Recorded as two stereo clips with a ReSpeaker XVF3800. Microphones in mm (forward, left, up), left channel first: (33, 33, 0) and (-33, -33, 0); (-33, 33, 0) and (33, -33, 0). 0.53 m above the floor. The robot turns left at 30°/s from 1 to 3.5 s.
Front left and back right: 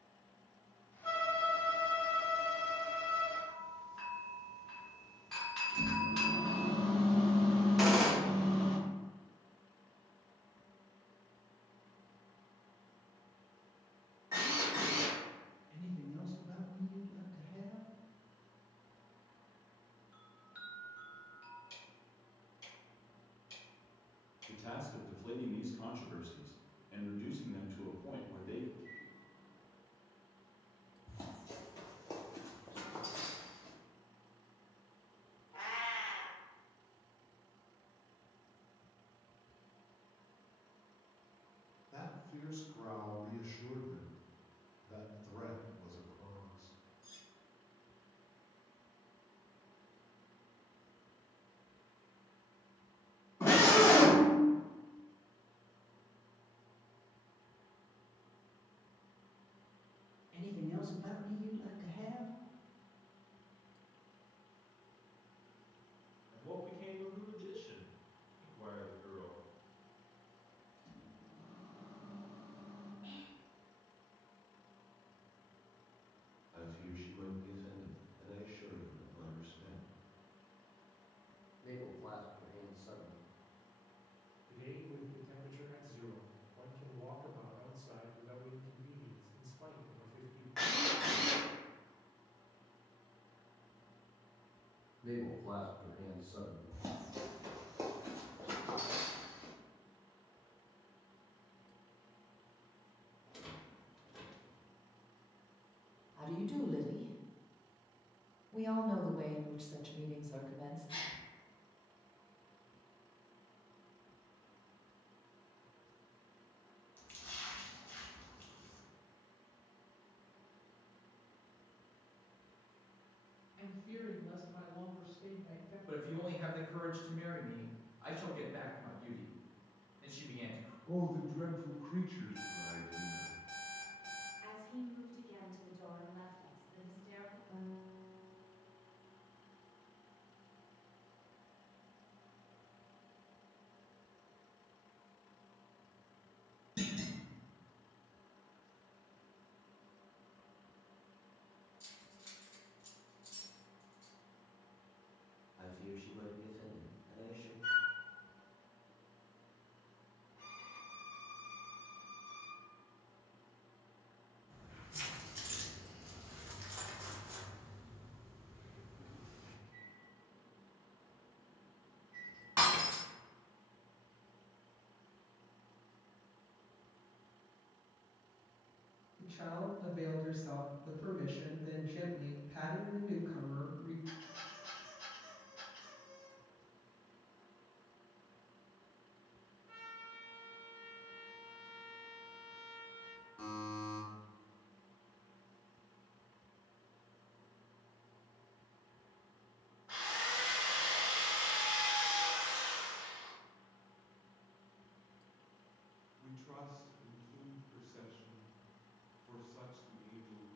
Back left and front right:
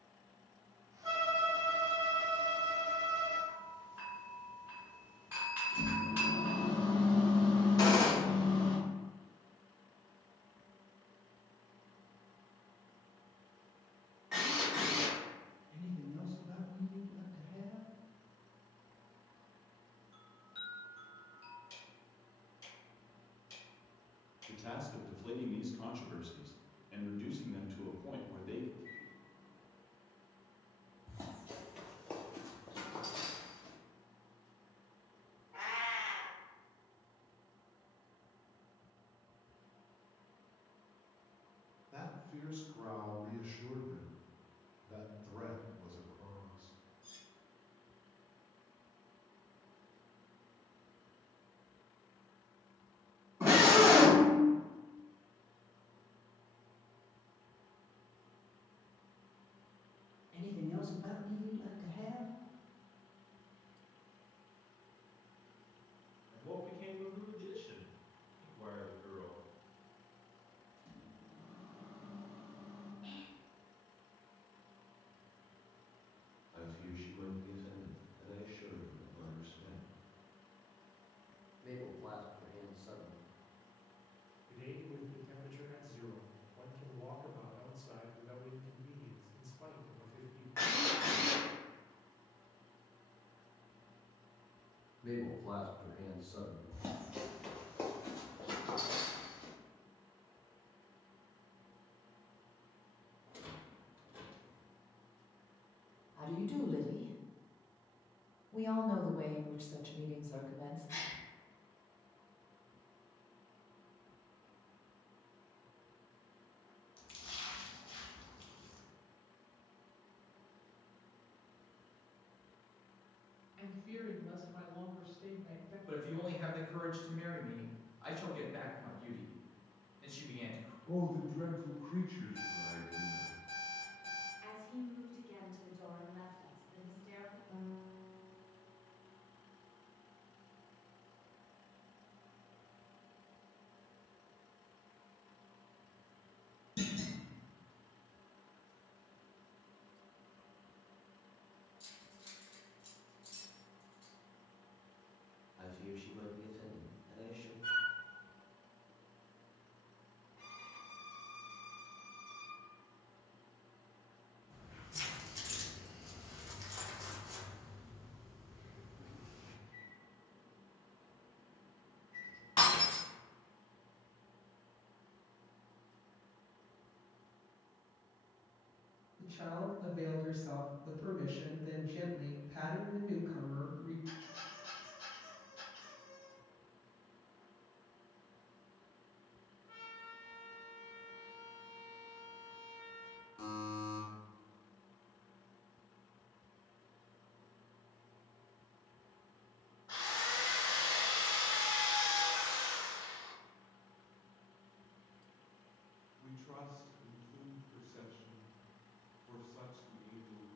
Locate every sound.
1.0 s a violin: 5° right, 1.0 m; by 3.4 s 75° right, 1.0 m
3.5 s a doorbell: 30° right, 1.8 m
5.7 s a microwave: 130° left, 0.7 m
7.8 s a gunshot: 135° left, 0.7 m
14.3 s a drill: 125° right, 1.6 m
15.7 s a man speaking: 45° right, 1.3 m
20.1 s a chime: 60° right, 0.7 m
21.7 s ticking: 90° left, 1.1 m
24.5 s a man speaking: 40° left, 0.7 m
28.8 s a microwave: 115° left, 1.3 m
31.1 s running footsteps: straight ahead, 0.8 m; by 33.8 s 125° left, 1.3 m
35.5 s a cat meowing: 20° left, 0.8 m
41.9 s a man speaking: 20° left, 0.8 m
47.0 s cutlery clinking: 95° left, 0.8 m
53.4 s a scream: straight ahead, 1.0 m
60.3 s a man speaking: 175° right, 1.0 m
66.3 s a man speaking: 115° left, 0.9 m
70.8 s a microwave: 10° left, 0.7 m
73.0 s whispering: 150° right, 0.6 m
76.5 s a man speaking: 160° left, 1.4 m
81.6 s a man speaking: 35° left, 0.7 m
84.5 s a man speaking: 130° right, 0.8 m
90.6 s a drill: 125° left, 0.8 m
95.0 s a man speaking: 135° right, 1.2 m
96.7 s running footsteps: 90° right, 0.8 m; by 99.5 s 150° left, 1.5 m
103.3 s a rattle: 50° right, 0.6 m
106.2 s a woman speaking: 150° left, 0.7 m
110.9 s a gasp: 75° left, 0.6 m
117.0 s a splash: 115° left, 0.6 m
123.6 s a woman speaking: 40° left, 1.2 m
125.9 s a man speaking: 145° right, 0.9 m
130.9 s a man speaking: 135° left, 1.5 m
132.3 s an alarm clock: 120° left, 1.0 m
134.4 s a woman speaking: 30° left, 0.9 m
137.5 s a guitar: 155° left, 0.8 m
146.8 s a clunk: 145° left, 0.7 m
151.8 s keys jangling: 105° left, 1.8 m
155.6 s a man speaking: 35° left, 0.6 m
157.6 s a flute: 120° left, 1.9 m
160.4 s a violin: straight behind, 1.5 m
164.5 s keys jangling: 80° right, 0.6 m
169.7 s a microwave: 110° right, 0.9 m
172.6 s breaking glass: 160° left, 1.8 m
179.2 s a woman speaking: 60° right, 1.4 m
184.1 s a squeak: 155° left, 1.7 m
189.7 s a trumpet: 160° left, 1.4 m
193.4 s a buzzer: 120° left, 1.2 m
199.9 s a drill: 155° left, 1.9 m
206.2 s a man speaking: 140° left, 0.7 m